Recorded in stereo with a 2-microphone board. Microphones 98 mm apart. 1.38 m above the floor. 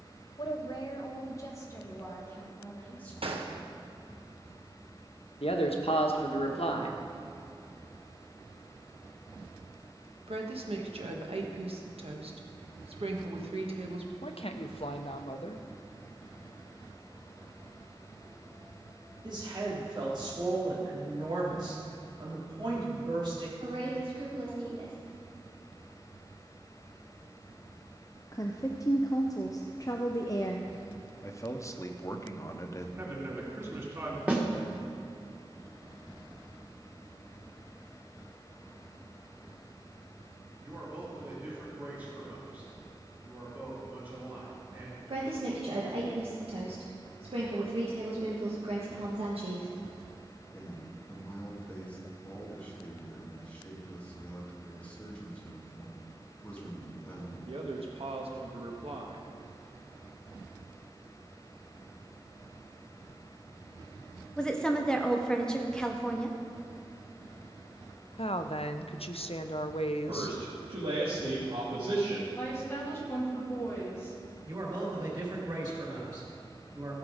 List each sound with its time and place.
0.4 s a woman speaking: 55° left (ahead or behind), 1.2 m; by 3.1 s 15° left (ahead or behind), 2.5 m
3.2 s a gunshot: 70° right (ahead or behind), 0.9 m
5.4 s a man speaking: 85° left, 1.2 m
10.3 s a woman speaking: 80° right, 1.4 m
14.2 s a man speaking: 80° left, 0.8 m
19.2 s a woman speaking: 55° right (ahead or behind), 3.5 m
23.6 s a woman speaking: 75° right (ahead or behind), 4 m
28.3 s a woman speaking: 40° left (ahead or behind), 0.6 m
31.2 s a man speaking: 30° left (ahead or behind), 0.8 m
33.0 s a man speaking: 30° right (ahead or behind), 3 m
34.3 s a snare drum: 15° right (ahead or behind), 1.3 m
40.6 s a man speaking: 15° right (ahead or behind), 4.5 m
45.1 s a woman speaking: 90° right, 1.4 m
50.5 s a man speaking: 15° left (ahead or behind), 2.5 m
57.5 s a man speaking: 75° right (ahead or behind), 1.3 m
64.4 s a woman speaking: 10° left (ahead or behind), 0.8 m
68.2 s a woman speaking: 85° left, 0.6 m
70.1 s a man speaking: 70° right (ahead or behind), 2 m
72.4 s a woman speaking: 25° left (ahead or behind), 2.5 m
74.5 s a man speaking: 45° right (ahead or behind), 3.5 m